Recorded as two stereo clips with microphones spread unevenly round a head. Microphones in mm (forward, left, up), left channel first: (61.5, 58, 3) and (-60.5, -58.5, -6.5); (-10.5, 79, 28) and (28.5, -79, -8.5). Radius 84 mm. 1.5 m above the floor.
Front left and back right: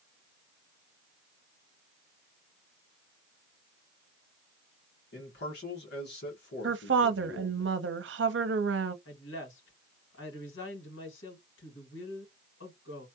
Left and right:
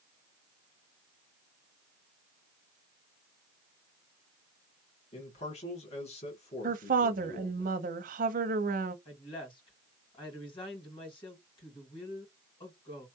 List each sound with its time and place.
5.1 s a man speaking: 60° left, 1.3 m
6.6 s a woman speaking: 120° right, 0.6 m
9.1 s a woman speaking: 45° left, 2.0 m